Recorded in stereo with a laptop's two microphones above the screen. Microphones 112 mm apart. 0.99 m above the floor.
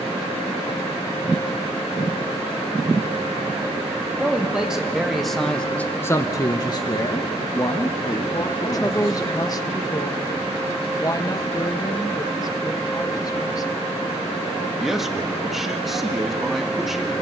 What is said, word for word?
Throwing plates of various sizes, some two inches square, one, three, or four Troubles inches. must be avoided. Why not throw them with as good art as possible? Yes, well, shoot seals by pushing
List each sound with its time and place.
4.1 s a man speaking: 10° right (ahead or behind), 2.5 m; by 9.4 s 30° left (ahead or behind), 3.5 m
8.6 s a woman speaking: 35° left (ahead or behind), 1.1 m
14.8 s a man speaking: 5° right (ahead or behind), 1.2 m